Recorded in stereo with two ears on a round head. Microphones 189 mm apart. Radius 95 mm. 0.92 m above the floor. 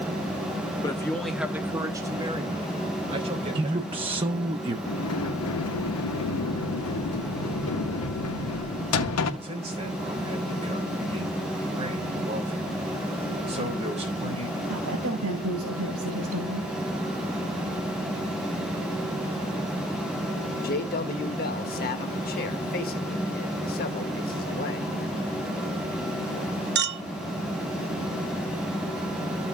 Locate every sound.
0.8 s a man speaking: 20° left (ahead or behind), 1.2 m; by 4.5 s 35° right (ahead or behind), 4.5 m
3.5 s a man speaking: 25° right (ahead or behind), 0.5 m
4.9 s a sliding door: 85° left, 1.2 m
9.4 s a man speaking: 30° right (ahead or behind), 4 m
14.7 s a woman speaking: 80° right, 4 m
20.6 s a man speaking: 45° left (ahead or behind), 1.3 m
26.8 s a clink: 50° right (ahead or behind), 0.7 m